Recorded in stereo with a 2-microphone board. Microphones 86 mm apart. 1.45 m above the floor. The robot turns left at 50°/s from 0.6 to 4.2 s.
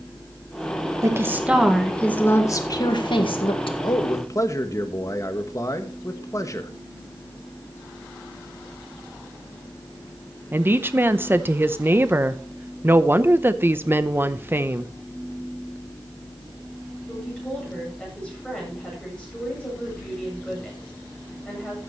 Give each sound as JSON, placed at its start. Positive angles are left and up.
{"t": 1.0, "sound": "a woman speaking", "azimuth_deg": -140, "distance_m": 1.8}
{"t": 3.8, "sound": "a man speaking", "side_deg": 55, "distance_m": 1.2}
{"t": 10.5, "sound": "a woman speaking", "side_deg": -25, "distance_m": 0.7}
{"t": 17.1, "sound": "a woman speaking", "side_deg": 10, "distance_m": 7.5}